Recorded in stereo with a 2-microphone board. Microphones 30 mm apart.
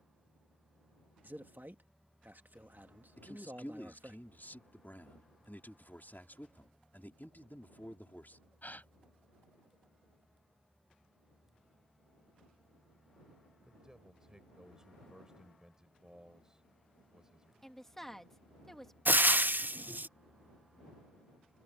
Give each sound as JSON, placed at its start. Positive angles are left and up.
{"t": 1.2, "sound": "a man speaking", "side_deg": -70}
{"t": 3.2, "sound": "a man speaking", "side_deg": 75}
{"t": 8.6, "sound": "a gasp", "side_deg": 65}
{"t": 13.7, "sound": "a man speaking", "side_deg": -15}
{"t": 17.6, "sound": "a woman speaking", "side_deg": 15}
{"t": 19.1, "sound": "frying", "side_deg": -75}